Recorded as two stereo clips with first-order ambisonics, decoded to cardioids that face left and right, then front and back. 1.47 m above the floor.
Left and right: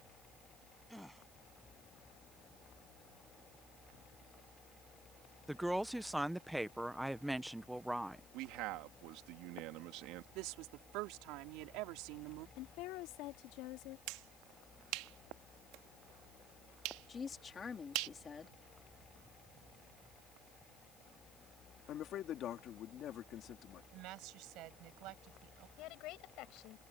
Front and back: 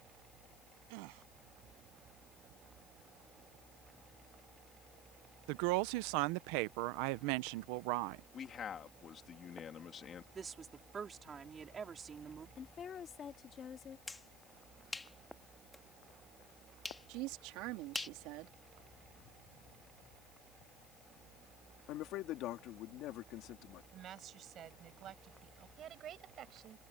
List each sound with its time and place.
0.9 s a gasp: straight behind
5.5 s a woman speaking: straight behind
8.3 s a man speaking: 65° right
10.3 s a woman speaking: 110° right
12.6 s a woman speaking: 65° left
14.1 s a finger snap: 80° right
17.1 s a woman speaking: 160° left
21.9 s a man speaking: 40° left
23.9 s a woman speaking: 125° right
25.8 s a woman speaking: 125° left